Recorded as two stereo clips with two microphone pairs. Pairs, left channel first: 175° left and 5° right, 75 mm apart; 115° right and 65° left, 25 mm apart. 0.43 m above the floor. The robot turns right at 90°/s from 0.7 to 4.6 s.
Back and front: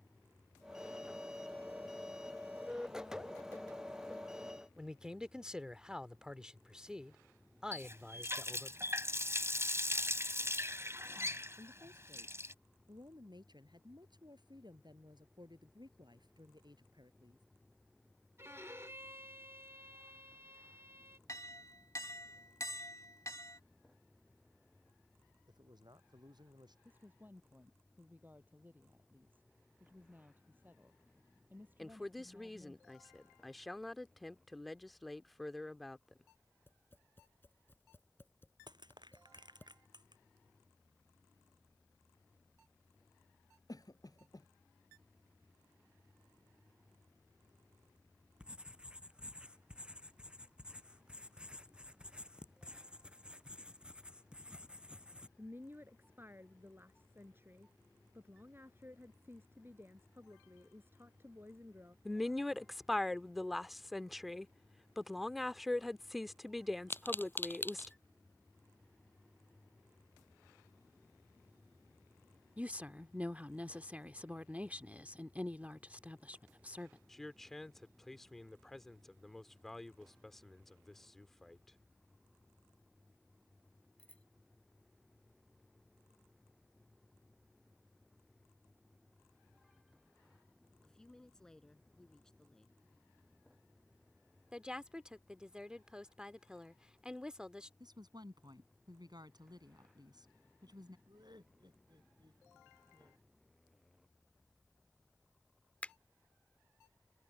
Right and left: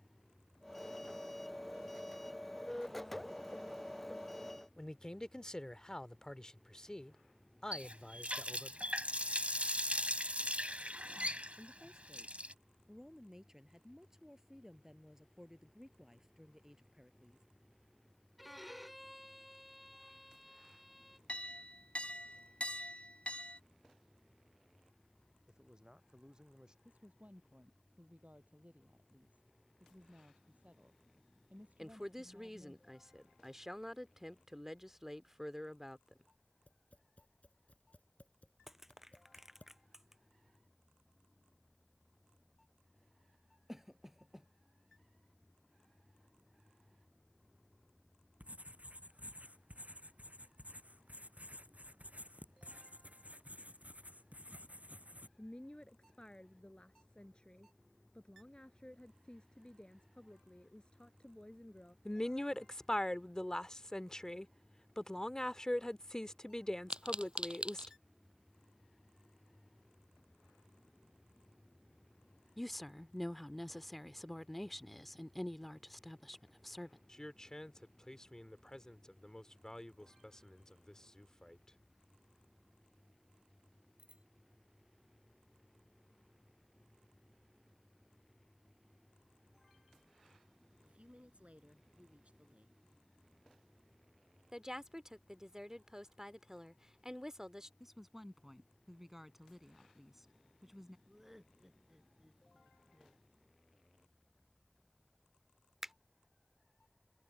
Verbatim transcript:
When we came to consider how the party should proceed, I advised that over... In the first place, the Roman matron had much more freedom than was accorded the Greek wife during the age of Pericles. If it was not for losing the respect... This was one point, with regard to Lydia at least, which was now to be settled. And, and for this reason, I said, I shall not attempt to legislate further about them. The minuet expired with the last century, but long after it had ceased to be danced publicly, it was taught to boys and girls. The minuet expired with the last century, but long after it had ceased to be danced publicly, it was... You, sir, know how necessary subordination is in any large establishment of servants. Sheer chance had placed me in the presence of the most valuable specimens of this zoophyte. A few minutes later, we reached the lake. So Jasper took the deserted post by the pillar and whistled a sh- This was one point, with regard to Lydia at least, which was... Ne-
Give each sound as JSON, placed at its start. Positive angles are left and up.
{"t": 4.8, "sound": "a man speaking", "azimuth_deg": -80}
{"t": 7.7, "sound": "a running tap", "azimuth_deg": 45}
{"t": 11.6, "sound": "a woman speaking", "azimuth_deg": -5}
{"t": 18.4, "sound": "a violin", "azimuth_deg": -20}
{"t": 21.3, "sound": "a clink", "azimuth_deg": -140}
{"t": 25.5, "sound": "a man speaking", "azimuth_deg": 10}
{"t": 26.9, "sound": "a woman speaking", "azimuth_deg": 60}
{"t": 31.8, "sound": "a woman speaking", "azimuth_deg": 90}
{"t": 36.7, "sound": "tapping", "azimuth_deg": -125}
{"t": 38.7, "sound": "crushing", "azimuth_deg": -10}
{"t": 43.7, "sound": "a cough", "azimuth_deg": 145}
{"t": 48.4, "sound": "writing", "azimuth_deg": 70}
{"t": 55.4, "sound": "a woman speaking", "azimuth_deg": -65}
{"t": 62.0, "sound": "a woman speaking", "azimuth_deg": -95}
{"t": 66.9, "sound": "a pop", "azimuth_deg": 115}
{"t": 72.6, "sound": "a woman speaking", "azimuth_deg": -30}
{"t": 77.1, "sound": "a man speaking", "azimuth_deg": -110}
{"t": 84.0, "sound": "a bicycle bell", "azimuth_deg": 105}
{"t": 90.8, "sound": "a woman speaking", "azimuth_deg": 95}
{"t": 94.5, "sound": "a woman speaking", "azimuth_deg": 60}
{"t": 97.8, "sound": "a woman speaking", "azimuth_deg": -15}
{"t": 101.1, "sound": "laughter", "azimuth_deg": -10}
{"t": 105.8, "sound": "a finger snap", "azimuth_deg": 125}